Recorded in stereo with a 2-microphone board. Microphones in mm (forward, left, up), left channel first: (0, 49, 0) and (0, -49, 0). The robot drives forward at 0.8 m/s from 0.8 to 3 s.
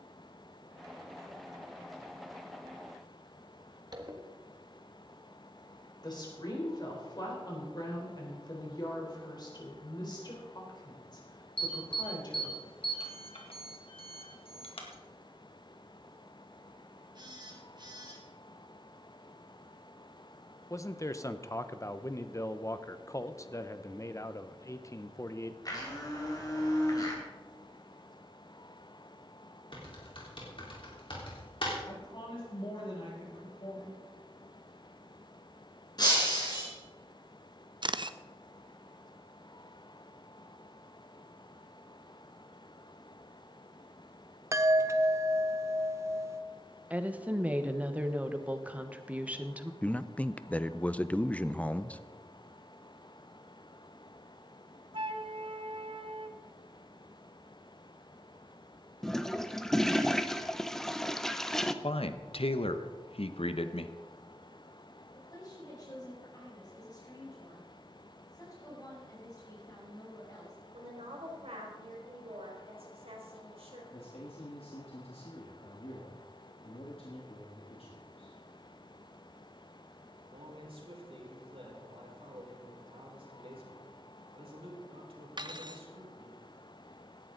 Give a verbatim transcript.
The screen fell flat on the ground, and within a yard of her stood Mister Hawkins, the proprietor. Wasn't there some talk about Whitneyville Walker Colts that had been made out of eighteen forty-eight? I promised more than I could perform. Edison made another notable contribution to... Do not think that it was a delusion, Holmes. Fine, Taylor, he greeted me. The place she had chosen for Agnes was a strange one. Such a one as this to be found nowhere else. When the novel crowd neared New York and success seemed sure. Vespasian sent him to Syria by Nero in order to make war on the Egyptians. Long and swiftly he fled, while I followed him with eyes glazed over, resolute not to oppose his scrutiny.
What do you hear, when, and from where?
3.9 s a zipper: 45° right (ahead or behind), 1.3 m
6.0 s a woman speaking: 45° left (ahead or behind), 4 m
11.6 s an alarm: 70° left (ahead or behind), 2 m
17.1 s a phone buzzing: 45° right (ahead or behind), 2.5 m
20.7 s a man speaking: 30° left (ahead or behind), 0.8 m
25.6 s a blender: 40° left (ahead or behind), 3 m
29.7 s typing on a keyboard: 60° left (ahead or behind), 4 m
31.9 s a woman speaking: 60° left (ahead or behind), 6 m
36.0 s breaking glass: 45° left (ahead or behind), 4 m
37.8 s a camera shutter: 55° right (ahead or behind), 0.6 m
44.5 s a chime: 30° right (ahead or behind), 0.7 m
46.9 s a woman speaking: 15° right (ahead or behind), 1.1 m
49.8 s a man speaking: 15° left (ahead or behind), 0.6 m
54.9 s a flute: 60° right (ahead or behind), 0.9 m
59.0 s a toilet flushing: 5° left (ahead or behind), 0.7 m
61.8 s a man speaking: 75° left (ahead or behind), 0.9 m
65.1 s a woman speaking: 30° left (ahead or behind), 6.5 m
70.7 s a woman speaking: 75° right (ahead or behind), 4 m
73.9 s a man speaking: 80° left, 1.7 m
80.3 s a man speaking: 70° right (ahead or behind), 4.5 m
85.4 s cutlery clinking: 50° right (ahead or behind), 0.8 m